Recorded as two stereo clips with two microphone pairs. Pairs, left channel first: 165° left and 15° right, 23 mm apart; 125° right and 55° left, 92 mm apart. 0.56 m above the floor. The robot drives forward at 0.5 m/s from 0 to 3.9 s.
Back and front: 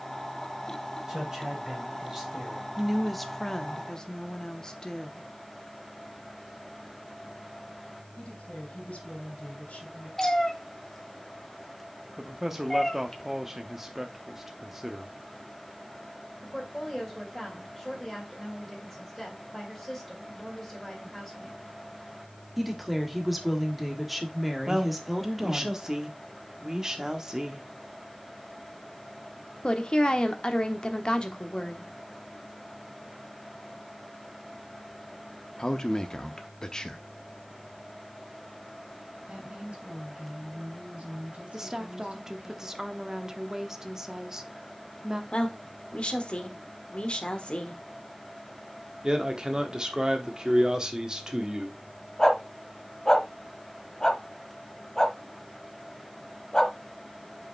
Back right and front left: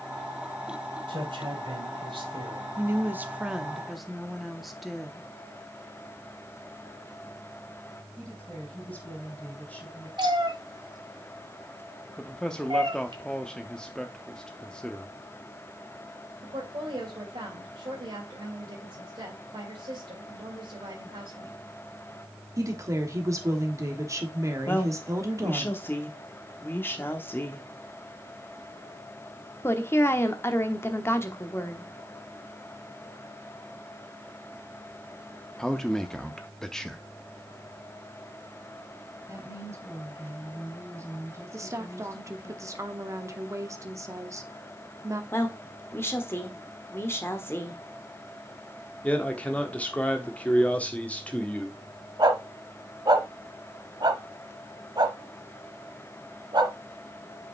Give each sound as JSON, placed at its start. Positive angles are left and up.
{"t": 1.1, "sound": "a man speaking", "azimuth_deg": 40, "distance_m": 3.0}
{"t": 2.8, "sound": "a woman speaking", "azimuth_deg": 35, "distance_m": 0.7}
{"t": 8.2, "sound": "a woman speaking", "azimuth_deg": 165, "distance_m": 3.5}
{"t": 10.2, "sound": "a cat meowing", "azimuth_deg": 90, "distance_m": 1.0}
{"t": 12.2, "sound": "a man speaking", "azimuth_deg": -65, "distance_m": 0.7}
{"t": 16.4, "sound": "a woman speaking", "azimuth_deg": 70, "distance_m": 3.0}
{"t": 22.6, "sound": "a woman speaking", "azimuth_deg": 60, "distance_m": 1.3}
{"t": 24.7, "sound": "a woman speaking", "azimuth_deg": -70, "distance_m": 0.8}
{"t": 29.6, "sound": "a woman speaking", "azimuth_deg": 180, "distance_m": 1.0}
{"t": 35.6, "sound": "a man speaking", "azimuth_deg": 160, "distance_m": 0.7}
{"t": 39.3, "sound": "a woman speaking", "azimuth_deg": -5, "distance_m": 3.5}
{"t": 41.5, "sound": "a woman speaking", "azimuth_deg": 25, "distance_m": 0.9}
{"t": 45.3, "sound": "a woman speaking", "azimuth_deg": 175, "distance_m": 1.3}
{"t": 49.0, "sound": "a man speaking", "azimuth_deg": -60, "distance_m": 1.3}
{"t": 52.2, "sound": "a dog barking", "azimuth_deg": 95, "distance_m": 0.9}